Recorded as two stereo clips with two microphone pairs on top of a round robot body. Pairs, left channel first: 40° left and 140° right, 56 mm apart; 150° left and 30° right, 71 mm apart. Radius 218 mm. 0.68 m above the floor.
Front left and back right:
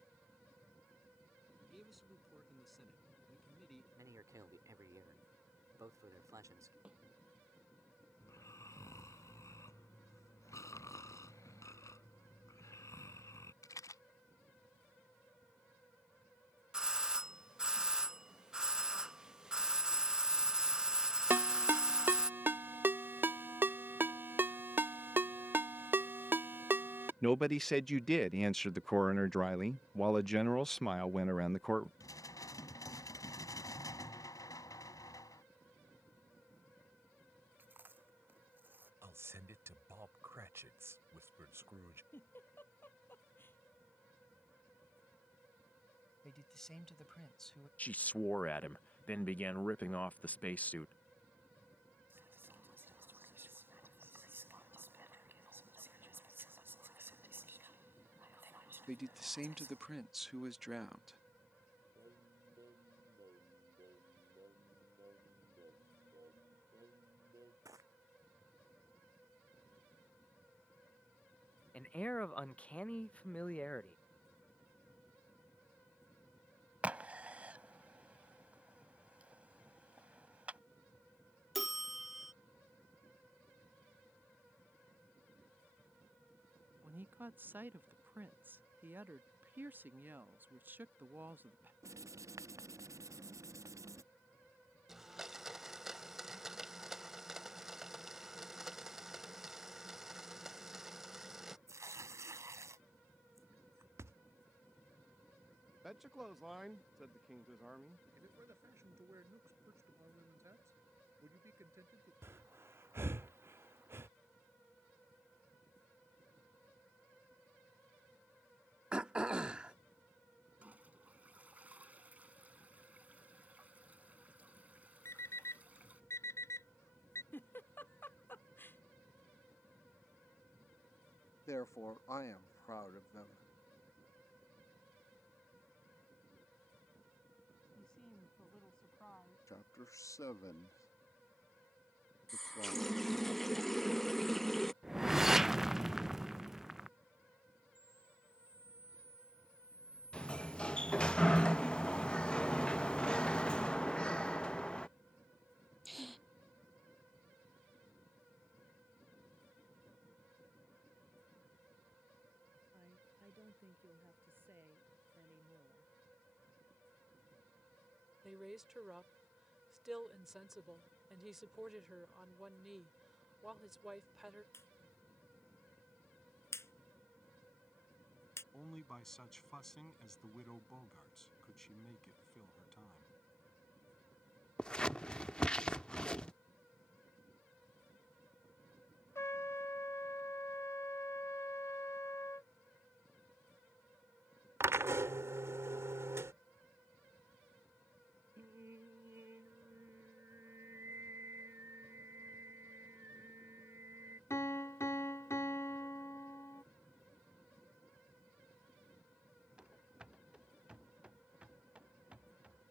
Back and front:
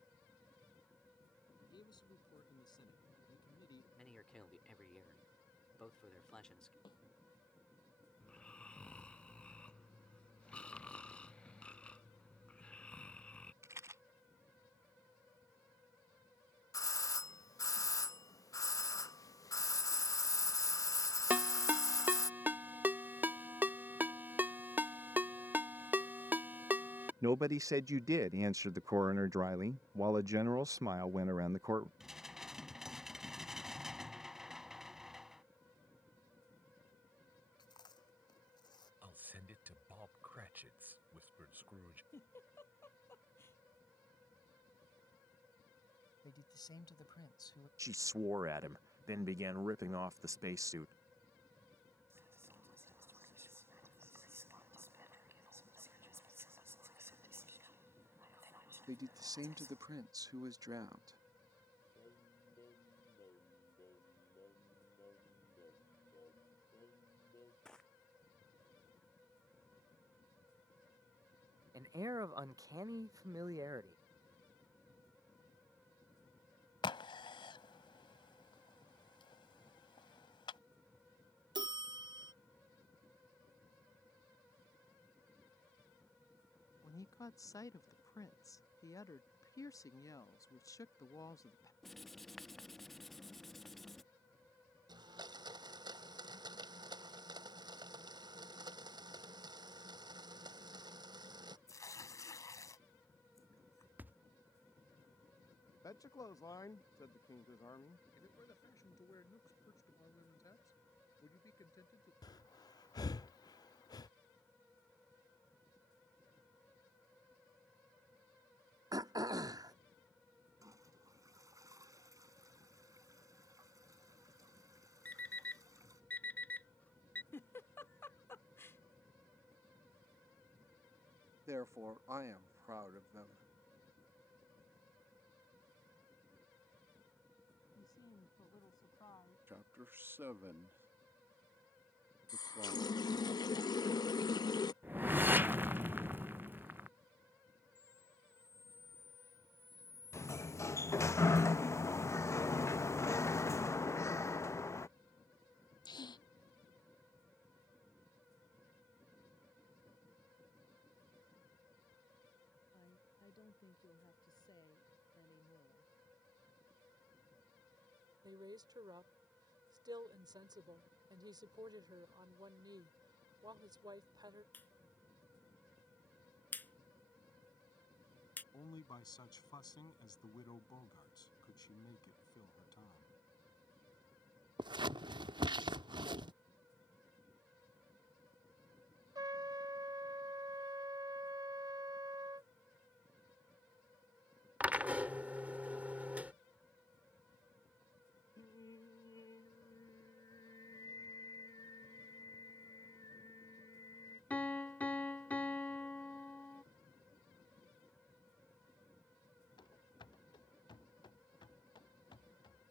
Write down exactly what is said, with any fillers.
He gave us a report in the Senate. The committee... Many are killed every year, both for their flesh and skin. Nobody said you did, answered the coroner dryly, while a general smile went around the courtroom. I'll send it to Bob Cratchits, whispered Scrooge. They did the same to the prince, who... She swore at him, then began ripping off the spacesuit. They did the same to the prince, who was drowned. An air of uncanny familiarity. When he caught sight of the prince, he uttered piercing yells which shook the walls of the Fetch a clothesline, said the king to his army. If it were the fashion to wear nooks perched upon women's hats, would you be contented to... Therefore, I am proud of them. He seemed a little surprised. Chapter seven. The Climate. I don't think you'll have to say any more. They raised her up, still insensible, and he supported her on one knee, while his wife pattered. Only by such fussing as the widow Bogart's could she make it fill her time.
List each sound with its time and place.
1.6 s a man speaking: 135° left; by 3.9 s 130° left
4.0 s a man speaking: 130° right
6.8 s a snare drum: 155° left
8.2 s snoring: 75° left
13.6 s a rattle: 20° left
16.7 s a doorbell: 155° left
21.3 s a ringtone: 95° right
27.2 s a man speaking: 50° right
32.0 s dishes clattering: 55° left
37.6 s chewing: 170° left
39.0 s a man speaking: 95° right
42.1 s a giggle: 95° left
46.2 s a man speaking: 125° left
47.8 s a man speaking: 15° right
52.1 s whispering: 85° right
58.9 s a man speaking: 55° right
62.0 s singing: 160° right
67.7 s crushing: 130° right
71.7 s a man speaking: 25° right
76.8 s a crack: 150° left
81.5 s a bell: 50° right
86.8 s a woman speaking: straight behind
91.8 s writing: 125° right
94.9 s a blender: 50° right
101.7 s tearing paper: 165° right
104.0 s a thud: 95° right
105.8 s a man speaking: 145° left
108.1 s a man speaking: 170° right
112.2 s breathing: straight behind
118.9 s throat clearing: 65° right
120.6 s a toilet flushing: 75° right
125.0 s an alarm clock: 80° left
127.3 s a giggle: 95° left
131.5 s a man speaking: 20° left
137.8 s a woman speaking: 120° left
139.5 s a man speaking: 30° left
142.3 s a running tap: 130° left
144.8 s a whoosh: 80° right
147.8 s a camera shutter: 150° left
150.1 s a sliding door: 120° left
155.8 s a gasp: 135° left
162.7 s a woman speaking: 175° left
168.2 s a woman speaking: 55° right
174.5 s a clap: 85° left
178.5 s a man speaking: 125° left
184.6 s scissors: 30° right
189.2 s a trumpet: 5° left
194.6 s a drill: 100° right
198.4 s singing: straight behind
204.3 s a piano: 80° left
209.6 s running footsteps: 150° left; by 212.6 s 155° left